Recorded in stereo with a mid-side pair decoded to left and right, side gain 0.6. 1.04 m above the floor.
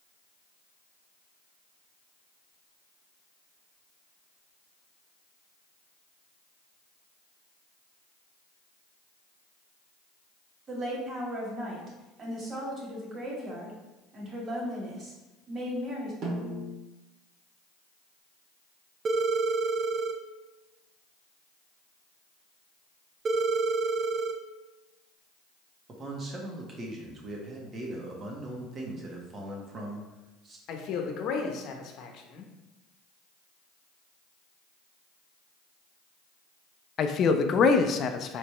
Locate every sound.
10.7 s a woman speaking: 35° right, 1.9 m
16.2 s a snare drum: 60° right, 1.5 m
19.1 s a phone ringing: 40° right, 0.5 m
25.9 s a man speaking: 40° right, 1.3 m
30.7 s a man speaking: 60° left, 0.8 m
37.0 s a man speaking: 45° left, 0.5 m